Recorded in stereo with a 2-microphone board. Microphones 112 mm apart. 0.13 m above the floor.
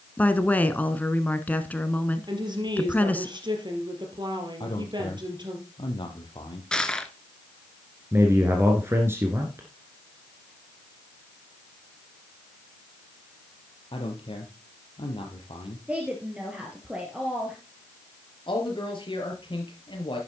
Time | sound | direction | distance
0.2 | a woman speaking | 15° left (ahead or behind) | 1.1 m
2.3 | a woman speaking | 40° right (ahead or behind) | 3.5 m
4.6 | a man speaking | 45° left (ahead or behind) | 3 m
6.7 | crushing | 5° left (ahead or behind) | 1.1 m
8.1 | a man speaking | 20° right (ahead or behind) | 1.8 m
13.9 | a man speaking | 50° left (ahead or behind) | 3 m
15.9 | a woman speaking | 10° right (ahead or behind) | 2 m
18.5 | a man speaking | 45° left (ahead or behind) | 3.5 m